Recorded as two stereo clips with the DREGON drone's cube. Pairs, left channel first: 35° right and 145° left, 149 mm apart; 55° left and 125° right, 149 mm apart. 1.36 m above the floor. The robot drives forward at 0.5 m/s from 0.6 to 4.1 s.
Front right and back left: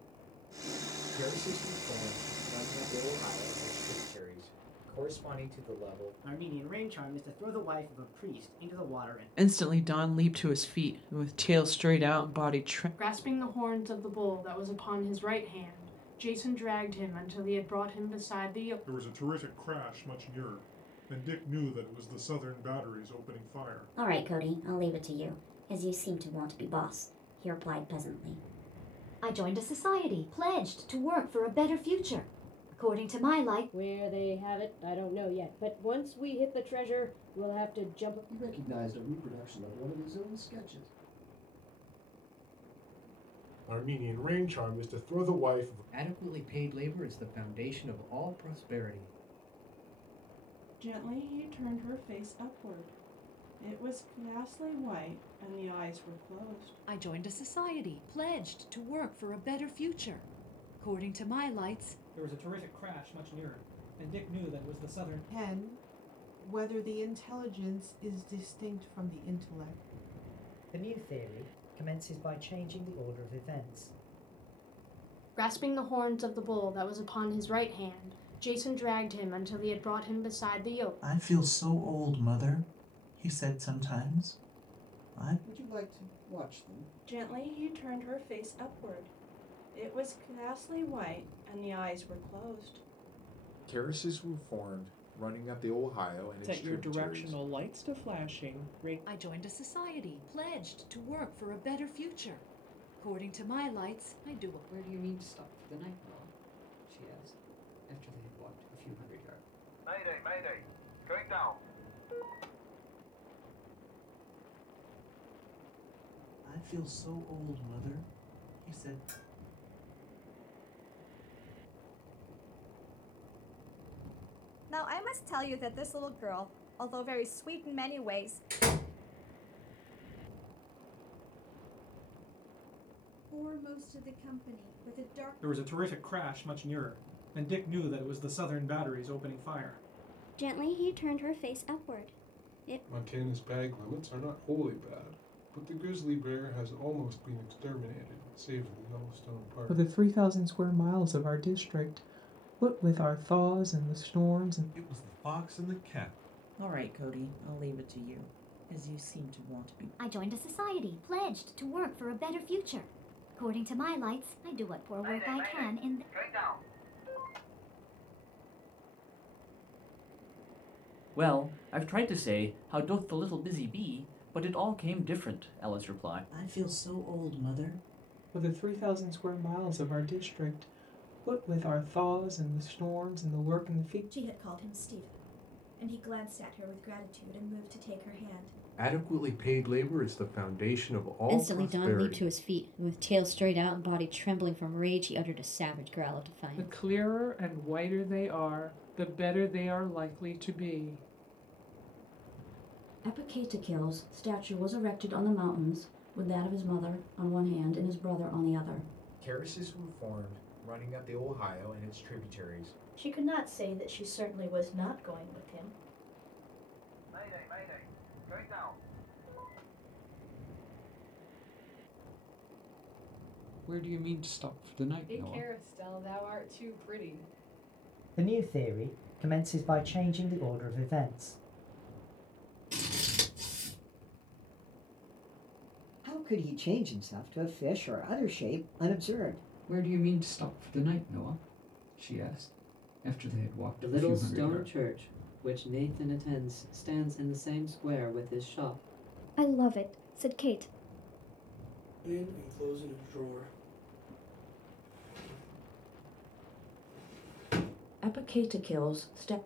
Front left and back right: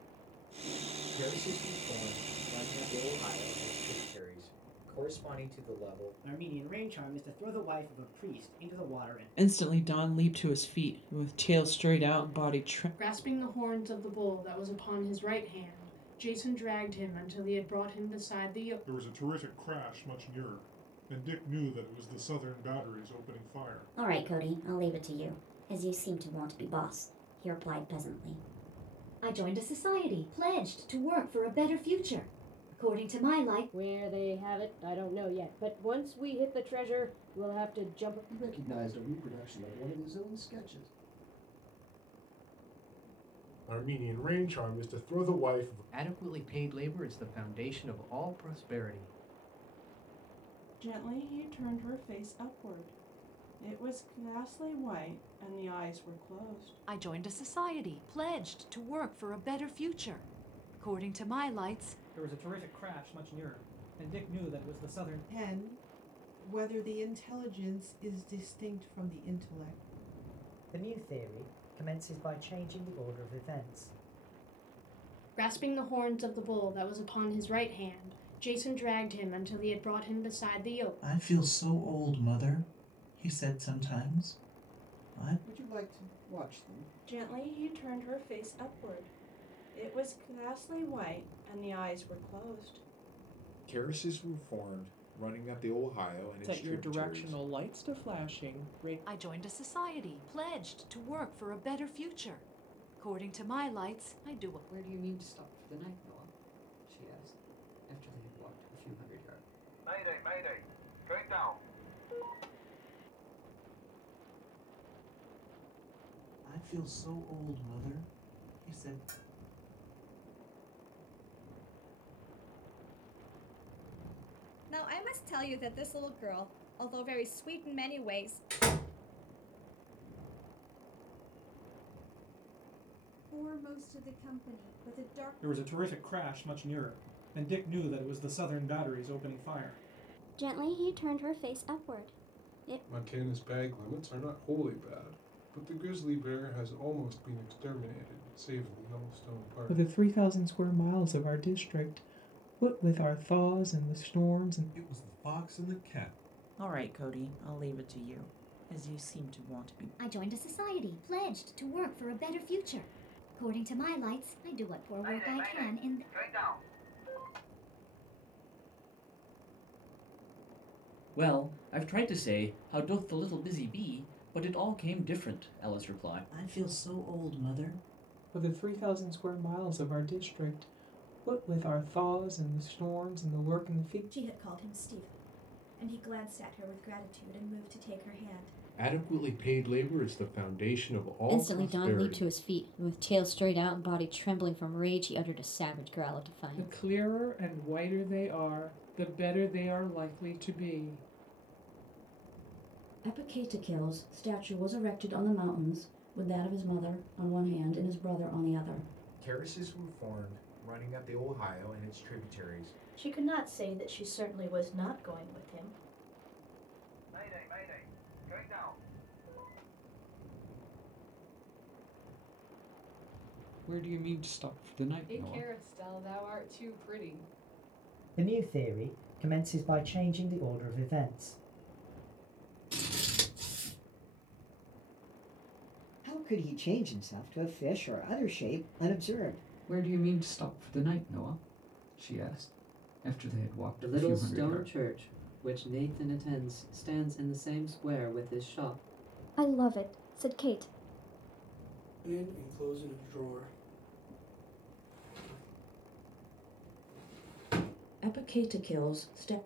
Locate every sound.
1.1 s a man speaking: 170° right, 1.6 m; by 6.1 s 175° right, 3 m
6.2 s a man speaking: 150° right, 1.7 m
9.4 s a woman speaking: 65° left, 0.6 m
13.0 s a woman speaking: 45° left, 1.4 m
18.9 s a man speaking: 155° right, 1.9 m
24.0 s a woman speaking: 170° right, 1.6 m
29.2 s a woman speaking: 130° right, 0.7 m
33.7 s a woman speaking: 70° right, 0.5 m
38.3 s a man speaking: 150° left, 2 m
43.7 s a man speaking: 105° left, 1.1 m
45.9 s a man speaking: 150° left, 1.0 m
50.8 s a woman speaking: 120° left, 1.0 m
56.9 s a woman speaking: 40° right, 0.6 m
62.2 s a man speaking: 160° left, 0.7 m
65.3 s a woman speaking: 155° right, 1.6 m
70.7 s a man speaking: 15° right, 1.1 m
75.4 s a woman speaking: 30° left, 0.8 m
81.0 s a woman speaking: 75° left, 1.4 m
85.5 s a man speaking: 160° right, 3 m
87.1 s a woman speaking: 170° right, 3.5 m
93.7 s a man speaking: 25° left, 0.8 m
96.4 s a woman speaking: 175° right, 0.8 m
99.1 s a woman speaking: 30° right, 0.7 m
104.7 s a man speaking: 175° left, 3 m
109.9 s a man speaking: 10° left, 0.7 m
116.4 s a woman speaking: 170° left, 2.5 m
119.1 s a bell: 170° left, 1.5 m
124.7 s a woman speaking: 40° left, 0.5 m
128.5 s a door slam: 140° left, 1.5 m
133.3 s a woman speaking: 165° left, 1.4 m
135.4 s a man speaking: 155° right, 1.9 m
140.4 s a woman speaking: 65° right, 0.5 m
142.9 s a man speaking: straight behind, 3 m
149.7 s a woman speaking: 85° left, 0.7 m
154.8 s a man speaking: 60° left, 1.5 m
156.6 s a woman speaking: 145° left, 0.8 m
160.0 s a woman speaking: 65° left, 0.6 m
165.0 s a man speaking: 170° right, 3 m
171.2 s a man speaking: 70° left, 0.9 m
176.3 s a woman speaking: 160° right, 3 m
178.3 s a woman speaking: 175° right, 1.4 m
184.1 s a woman speaking: 160° right, 2.5 m
188.8 s a man speaking: 35° left, 1.0 m
191.3 s a woman speaking: 110° left, 0.6 m
196.6 s a woman speaking: 50° left, 1.0 m
203.0 s a woman speaking: 160° right, 2.5 m
209.2 s a man speaking: 170° left, 3.5 m
213.0 s a woman speaking: 175° right, 3 m
217.1 s a man speaking: 160° right, 0.7 m
223.7 s a man speaking: 165° right, 0.7 m
225.1 s a woman speaking: straight behind, 2.5 m
228.2 s a man speaking: 120° right, 0.8 m
232.7 s scissors: straight behind, 2 m
236.0 s a man speaking: 90° left, 0.6 m
239.7 s a man speaking: 150° left, 1.3 m
243.8 s a man speaking: 170° right, 3.5 m
249.4 s a woman speaking: 5° right, 0.5 m
252.0 s a drawer: straight behind, 2.0 m
258.0 s a woman speaking: 45° left, 1.1 m